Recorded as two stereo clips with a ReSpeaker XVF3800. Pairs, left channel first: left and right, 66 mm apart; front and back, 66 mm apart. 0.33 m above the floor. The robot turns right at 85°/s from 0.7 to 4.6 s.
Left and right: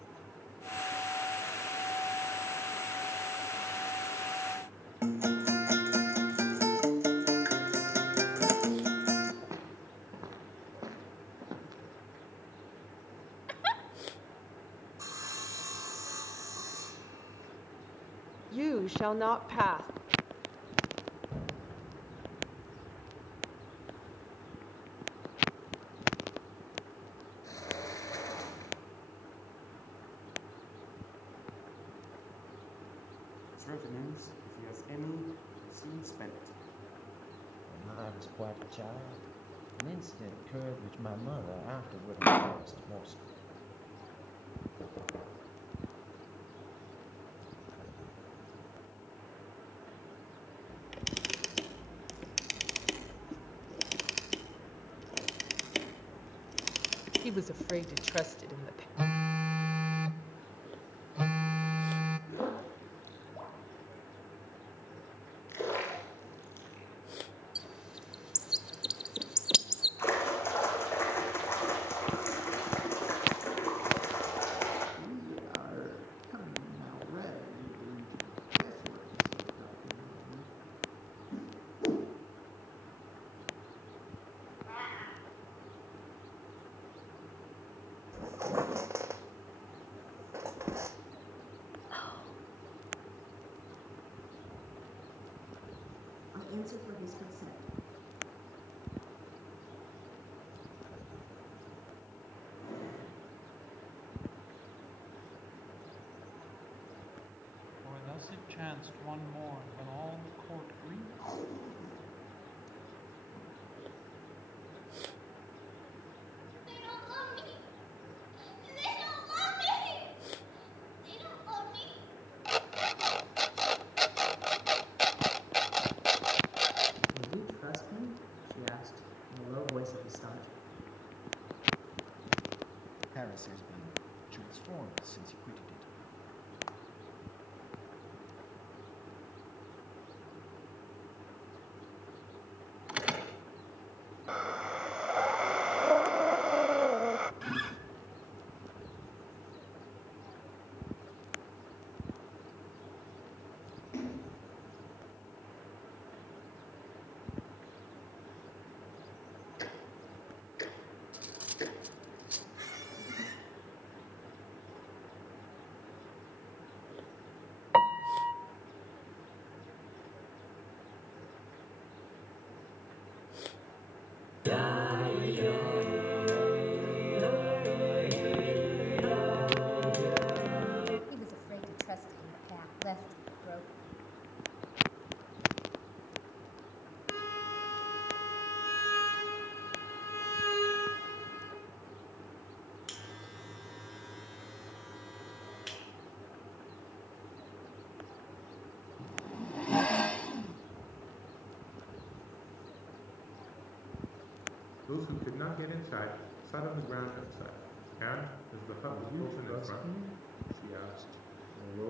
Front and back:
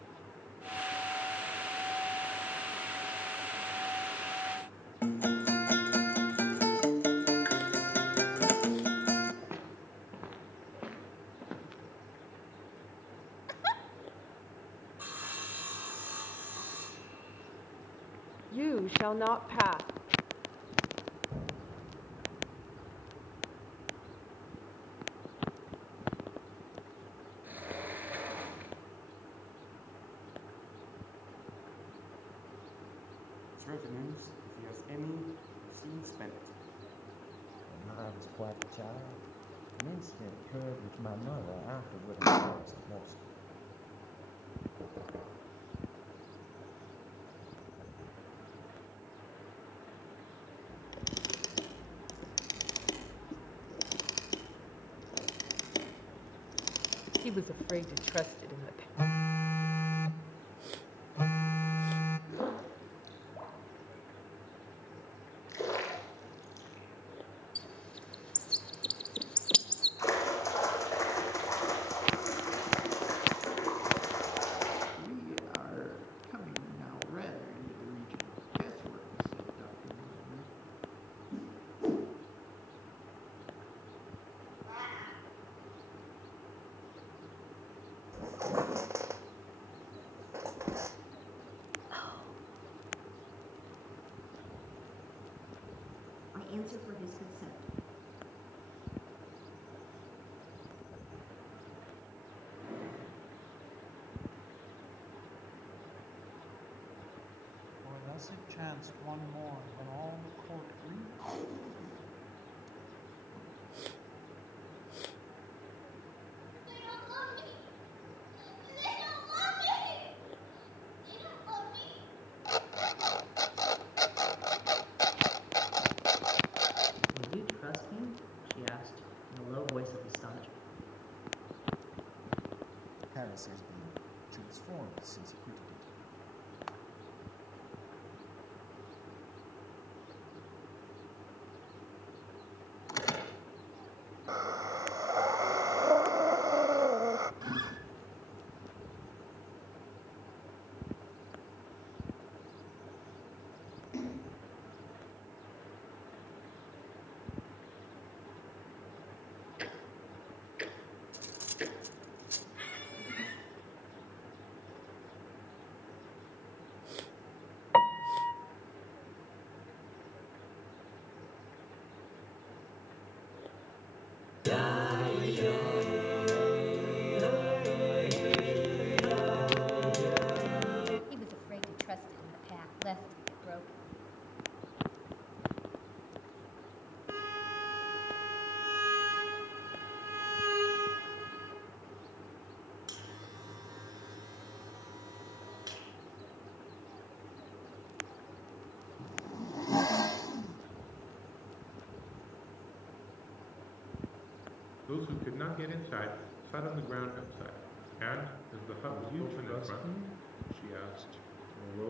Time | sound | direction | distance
5.0 | a guitar | 55° right | 1.4 m
9.4 | footsteps | 130° right | 5.5 m
13.5 | a giggle | 20° left | 0.9 m
15.0 | sawing | 120° right | 4 m
18.5 | a woman speaking | 15° right | 0.9 m
21.3 | an explosion | 165° right | 1.2 m
27.4 | a sliding door | 115° left | 4.5 m
33.5 | a man speaking | 130° left | 3 m
37.7 | a woman speaking | 10° right | 1.6 m
42.2 | a pop | 25° left | 0.6 m
44.8 | knocking | 140° left | 6 m
50.7 | a camera shutter | straight ahead | 1.8 m
57.2 | a woman speaking | 5° left | 1.0 m
59.0 | a phone buzzing | 35° right | 1.1 m
62.3 | a splash | 40° left | 9 m
67.5 | a bird | 40° right | 1.3 m
70.0 | a splash | 40° left | 4.5 m
75.0 | a man speaking | 100° right | 2.5 m
81.3 | a whoosh | 85° left | 6 m
84.7 | a cat meowing | 155° left | 6.5 m
88.1 | a squeak | 135° right | 1.3 m
91.9 | whispering | 135° left | 1.6 m
96.3 | a woman speaking | 110° right | 3.5 m
102.5 | a drawer | 115° left | 8.5 m
107.8 | a man speaking | 155° right | 2.5 m
111.2 | tape being pulled | 90° left | 2.5 m
116.7 | crying | 175° right | 10 m
122.5 | an alarm clock | straight ahead | 0.7 m
127.1 | a man speaking | 70° right | 5 m
133.2 | a man speaking | 160° left | 1.9 m
136.7 | a camera shutter | 90° left | 0.6 m
142.9 | an alarm | 20° right | 3 m
144.3 | breathing | 165° right | 0.6 m
147.4 | a guitar | straight behind | 1.3 m
153.9 | a splash | 40° left | 10 m
159.6 | ticking | 110° left | 3 m
161.1 | cutlery clinking | 140° right | 0.5 m
162.6 | a squeak | 65° right | 4 m
167.7 | a piano | 45° right | 0.8 m
174.4 | singing | 95° right | 1.3 m
181.1 | a woman speaking | 70° left | 2 m
187.1 | a violin | 135° left | 5 m
192.9 | a buzzer | straight behind | 6 m
199.0 | a zipper | 20° left | 0.8 m
204.9 | a man speaking | 60° left | 6 m
208.9 | a man speaking | 100° right | 4.5 m